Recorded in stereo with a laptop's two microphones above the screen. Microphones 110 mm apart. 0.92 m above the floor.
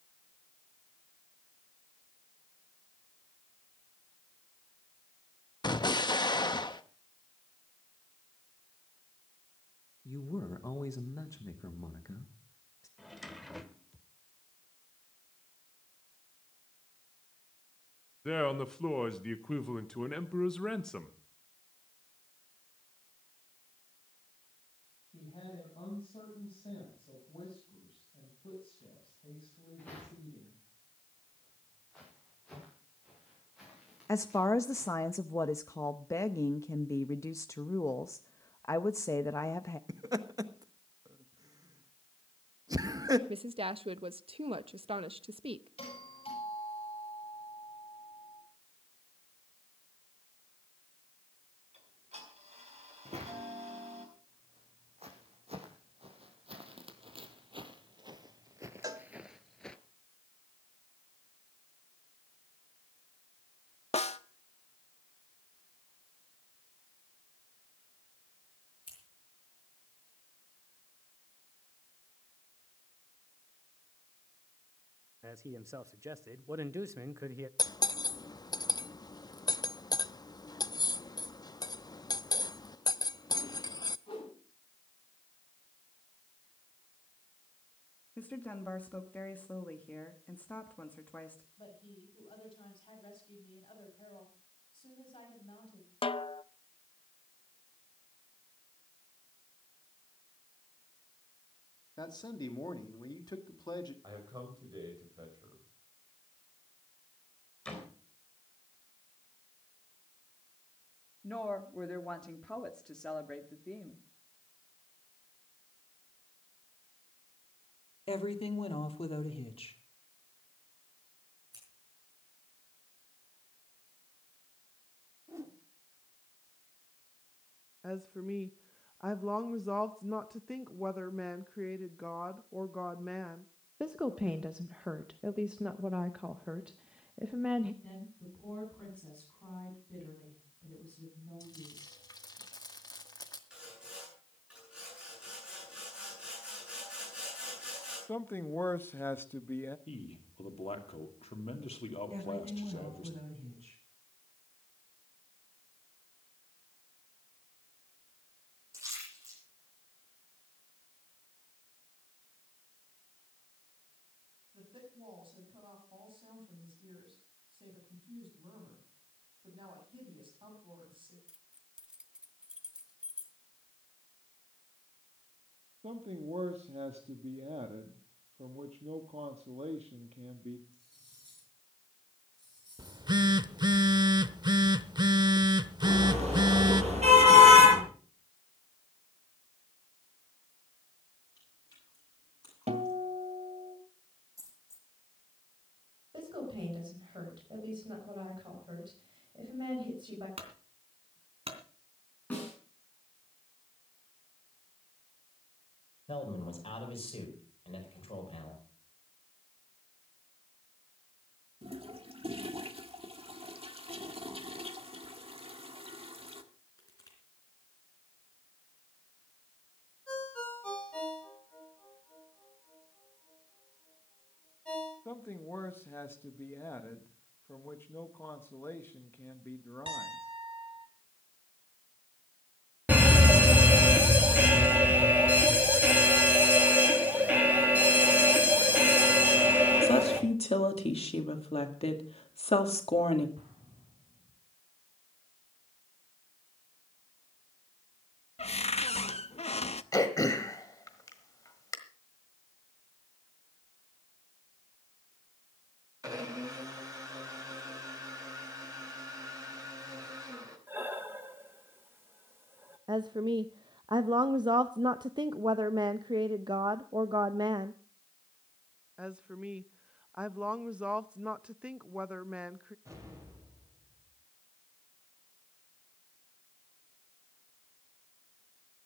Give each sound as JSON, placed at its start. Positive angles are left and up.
{"t": 5.6, "sound": "an explosion", "side_deg": 40, "distance_m": 0.7}
{"t": 10.1, "sound": "a man speaking", "side_deg": 30, "distance_m": 1.1}
{"t": 13.0, "sound": "a drawer", "side_deg": 0, "distance_m": 1.3}
{"t": 18.2, "sound": "a man speaking", "side_deg": 5, "distance_m": 0.7}
{"t": 25.1, "sound": "a woman speaking", "side_deg": 55, "distance_m": 6.0}
{"t": 29.8, "sound": "footsteps", "side_deg": 15, "distance_m": 9.0}
{"t": 34.1, "sound": "a woman speaking", "side_deg": 25, "distance_m": 0.6}
{"t": 39.9, "sound": "laughter", "side_deg": -35, "distance_m": 1.1}
{"t": 43.3, "sound": "a woman speaking", "side_deg": -60, "distance_m": 0.5}
{"t": 45.8, "sound": "a doorbell", "side_deg": 60, "distance_m": 8.0}
{"t": 51.7, "sound": "ticking", "side_deg": -80, "distance_m": 6.5}
{"t": 53.0, "sound": "footsteps", "side_deg": -75, "distance_m": 4.0}
{"t": 58.8, "sound": "a cowbell", "side_deg": -35, "distance_m": 1.6}
{"t": 63.9, "sound": "a snare drum", "side_deg": 75, "distance_m": 0.8}
{"t": 68.9, "sound": "scissors", "side_deg": 50, "distance_m": 6.5}
{"t": 75.2, "sound": "a man speaking", "side_deg": -25, "distance_m": 0.8}
{"t": 77.6, "sound": "cutlery clinking", "side_deg": 35, "distance_m": 0.5}
{"t": 84.1, "sound": "a whoosh", "side_deg": 45, "distance_m": 8.0}
{"t": 88.2, "sound": "a woman speaking", "side_deg": 15, "distance_m": 1.1}
{"t": 91.6, "sound": "a woman speaking", "side_deg": 50, "distance_m": 5.5}
{"t": 96.0, "sound": "a snare drum", "side_deg": 55, "distance_m": 0.5}
{"t": 102.0, "sound": "a man speaking", "side_deg": 40, "distance_m": 1.4}
{"t": 104.0, "sound": "a man speaking", "side_deg": -40, "distance_m": 4.0}
{"t": 107.7, "sound": "a door slam", "side_deg": 10, "distance_m": 4.0}
{"t": 111.2, "sound": "a woman speaking", "side_deg": 5, "distance_m": 1.5}
{"t": 118.1, "sound": "a woman speaking", "side_deg": 60, "distance_m": 1.8}
{"t": 121.5, "sound": "scissors", "side_deg": -35, "distance_m": 6.5}
{"t": 125.3, "sound": "a whoosh", "side_deg": -25, "distance_m": 0.9}
{"t": 127.8, "sound": "a woman speaking", "side_deg": 0, "distance_m": 0.7}
{"t": 133.8, "sound": "a woman speaking", "side_deg": -10, "distance_m": 0.6}
{"t": 137.8, "sound": "a woman speaking", "side_deg": 10, "distance_m": 7.5}
{"t": 141.4, "sound": "frying", "side_deg": 35, "distance_m": 1.8}
{"t": 143.5, "sound": "sawing", "side_deg": -5, "distance_m": 9.5}
{"t": 148.1, "sound": "a man speaking", "side_deg": 20, "distance_m": 1.1}
{"t": 149.9, "sound": "a man speaking", "side_deg": 70, "distance_m": 2.0}
{"t": 152.1, "sound": "a woman speaking", "side_deg": -70, "distance_m": 8.5}
{"t": 158.7, "sound": "a splash", "side_deg": -25, "distance_m": 7.0}
{"t": 164.5, "sound": "a woman speaking", "side_deg": -50, "distance_m": 5.5}
{"t": 171.3, "sound": "keys jangling", "side_deg": -10, "distance_m": 1.2}
{"t": 175.8, "sound": "a man speaking", "side_deg": -75, "distance_m": 1.2}
{"t": 180.7, "sound": "cutlery clinking", "side_deg": 45, "distance_m": 6.0}
{"t": 182.8, "sound": "a phone buzzing", "side_deg": -40, "distance_m": 0.7}
{"t": 185.8, "sound": "a car horn", "side_deg": -85, "distance_m": 8.5}
{"t": 191.4, "sound": "chewing", "side_deg": 40, "distance_m": 8.5}
{"t": 192.7, "sound": "a guitar", "side_deg": -80, "distance_m": 2.5}
{"t": 194.4, "sound": "a dropped coin", "side_deg": -30, "distance_m": 6.0}
{"t": 196.1, "sound": "a woman speaking", "side_deg": -45, "distance_m": 5.0}
{"t": 200.4, "sound": "a clunk", "side_deg": -65, "distance_m": 2.5}
{"t": 202.3, "sound": "a snare drum", "side_deg": 15, "distance_m": 7.0}
{"t": 206.1, "sound": "a man speaking", "side_deg": 60, "distance_m": 4.0}
{"t": 211.6, "sound": "a toilet flushing", "side_deg": -60, "distance_m": 1.6}
{"t": 216.8, "sound": "crushing", "side_deg": 35, "distance_m": 3.0}
{"t": 220.1, "sound": "a ringtone", "side_deg": 10, "distance_m": 4.0}
{"t": 225.1, "sound": "a man speaking", "side_deg": 20, "distance_m": 1.2}
{"t": 229.9, "sound": "a piano", "side_deg": -50, "distance_m": 2.0}
{"t": 232.9, "sound": "a fire alarm", "side_deg": -15, "distance_m": 3.0}
{"t": 239.8, "sound": "a woman speaking", "side_deg": 70, "distance_m": 2.0}
{"t": 243.4, "sound": "an explosion", "side_deg": -75, "distance_m": 3.5}
{"t": 248.4, "sound": "a cupboard door", "side_deg": 75, "distance_m": 0.6}
{"t": 249.9, "sound": "throat clearing", "side_deg": 30, "distance_m": 1.2}
{"t": 256.0, "sound": "a blender", "side_deg": -35, "distance_m": 4.0}
{"t": 260.7, "sound": "breathing", "side_deg": -20, "distance_m": 1.0}
{"t": 262.9, "sound": "a woman speaking", "side_deg": -45, "distance_m": 0.5}
{"t": 269.0, "sound": "a woman speaking", "side_deg": -10, "distance_m": 0.6}
{"t": 272.9, "sound": "an explosion", "side_deg": -30, "distance_m": 4.0}